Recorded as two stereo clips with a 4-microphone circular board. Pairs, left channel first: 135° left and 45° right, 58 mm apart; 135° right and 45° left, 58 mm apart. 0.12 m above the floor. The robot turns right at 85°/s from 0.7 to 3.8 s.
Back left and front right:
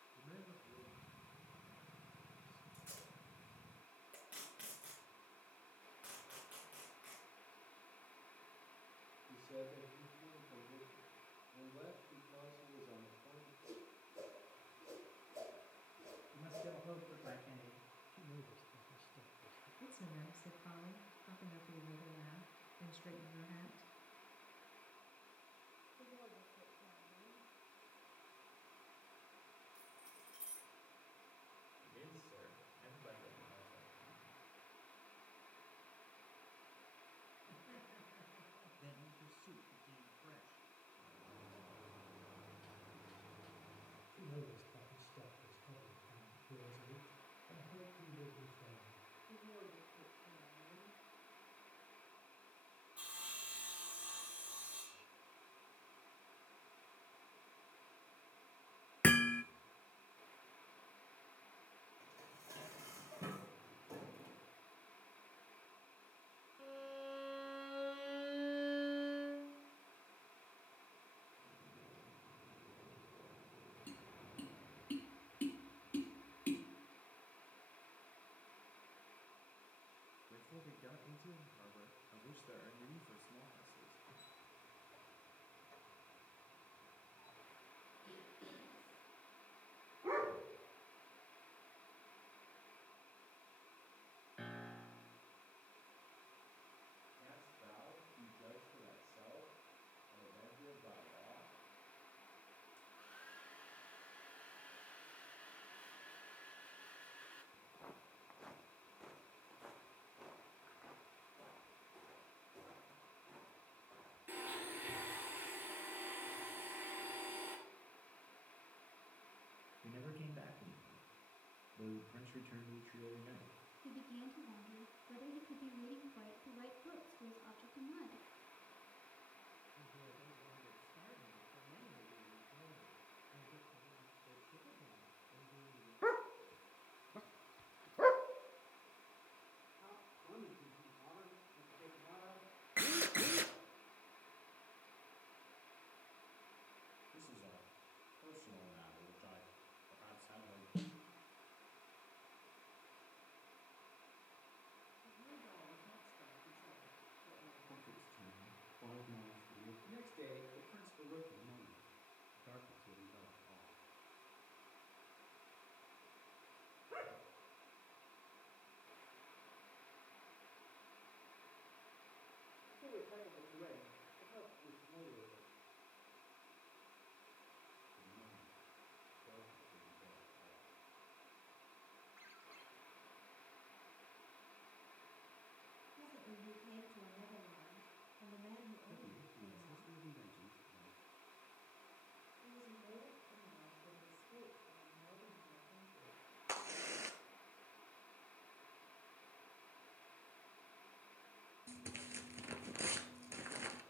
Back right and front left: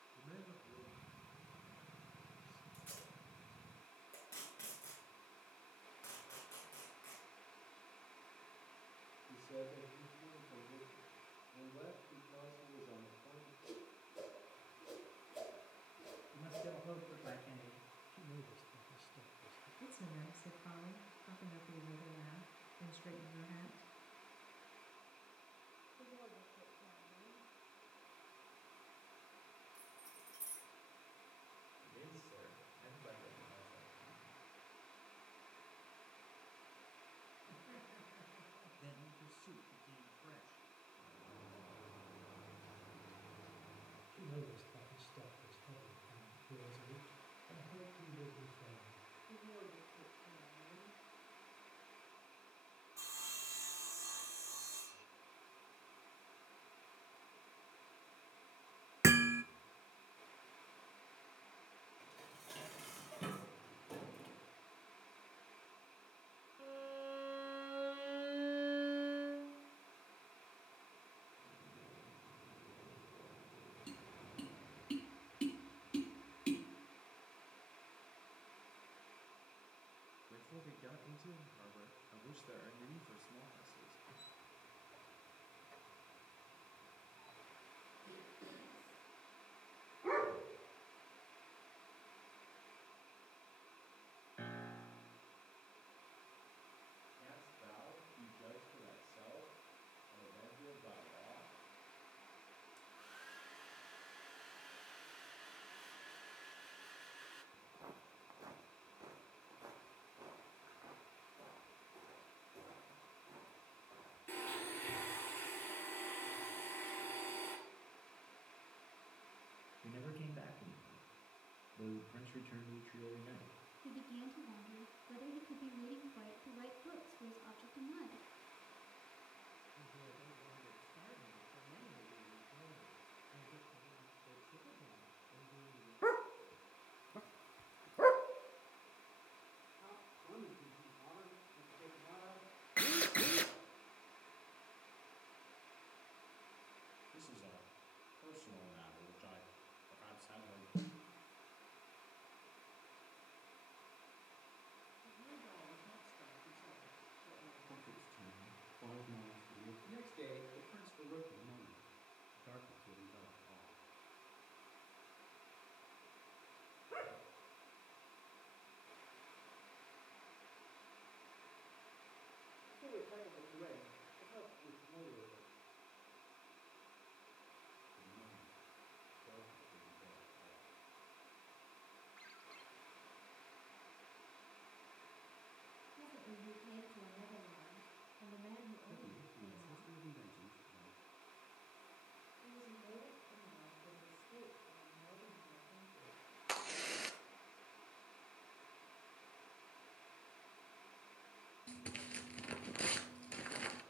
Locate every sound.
0.1 s a man speaking: 5° right, 1.4 m; by 2.6 s 160° left, 1.4 m
2.7 s tape being pulled: 160° left, 4.5 m; by 7.2 s 110° right, 4.5 m
9.3 s a man speaking: 110° right, 4 m
13.6 s a whoosh: 40° right, 5.5 m
16.3 s a man speaking: 75° right, 3 m
18.1 s a man speaking: 130° left, 1.1 m
19.8 s a woman speaking: 175° right, 1.4 m
26.0 s a woman speaking: straight behind, 3 m
29.8 s keys jangling: 120° right, 3 m
31.8 s a man speaking: 20° left, 5.5 m
37.4 s laughter: 80° left, 3.5 m
38.8 s a man speaking: 70° right, 1.4 m
41.0 s a sliding door: 130° right, 1.1 m
44.1 s a man speaking: 135° left, 4 m
49.3 s a woman speaking: straight ahead, 2 m
53.0 s sawing: 20° left, 1.4 m
59.0 s hammering: 75° left, 0.5 m
62.0 s dishes clattering: 40° right, 1.8 m
66.6 s a violin: 35° left, 1.5 m
71.4 s snoring: 120° right, 5 m
73.9 s tapping: 165° left, 2 m
80.3 s a man speaking: 110° left, 1.5 m
84.1 s a squeak: 145° left, 2.5 m
88.0 s throat clearing: 65° left, 2.5 m
90.0 s a dog barking: 50° right, 5.5 m
94.4 s a piano: 145° right, 0.9 m
97.2 s a man speaking: 55° right, 3 m
102.8 s a hair dryer: 150° left, 1.1 m
107.5 s footsteps: 85° left, 0.8 m; by 114.2 s 30° left, 6 m
114.3 s a blender: 90° right, 3 m
119.8 s a man speaking: 80° right, 2 m
123.8 s a woman speaking: 165° left, 1.9 m
129.8 s a woman speaking: straight ahead, 1.8 m
136.0 s a dog barking: 160° right, 0.5 m
139.8 s a man speaking: 5° left, 3.5 m
142.8 s a drill: 75° right, 0.8 m
147.1 s a man speaking: 35° right, 2.5 m
150.8 s a snare drum: 140° right, 1.0 m
155.0 s a woman speaking: 140° left, 2.5 m
157.7 s a man speaking: 90° left, 2.5 m
159.8 s a man speaking: 65° right, 4.5 m
161.3 s a man speaking: 5° right, 1.6 m
166.9 s a dog barking: 85° right, 2 m
172.7 s a man speaking: 175° right, 3.5 m
178.0 s a man speaking: 5° right, 4.5 m
182.2 s a ringtone: 75° right, 1.8 m
186.0 s a woman speaking: 20° right, 4.5 m
188.9 s a man speaking: 85° left, 1.4 m
192.4 s a woman speaking: 60° right, 4.5 m
196.5 s a crack: 45° right, 0.9 m
201.7 s tearing paper: 70° right, 1.0 m